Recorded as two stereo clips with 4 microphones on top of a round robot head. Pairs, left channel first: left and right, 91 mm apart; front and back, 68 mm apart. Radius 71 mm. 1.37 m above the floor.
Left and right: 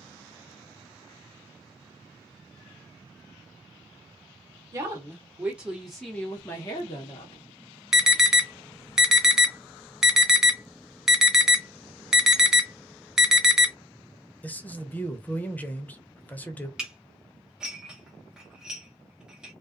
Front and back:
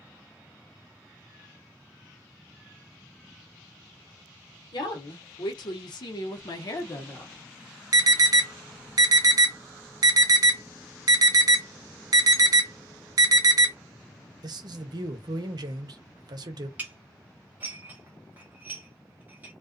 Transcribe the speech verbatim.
Yeah, wait till you see me with my hair done up. This is the view of William James, Professor Duke.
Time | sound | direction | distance
4.7 | a woman speaking | 30° right | 1.2 m
7.9 | an alarm | 175° right | 0.8 m
14.4 | a man speaking | 165° left | 0.7 m
16.8 | dishes clattering | 160° right | 0.6 m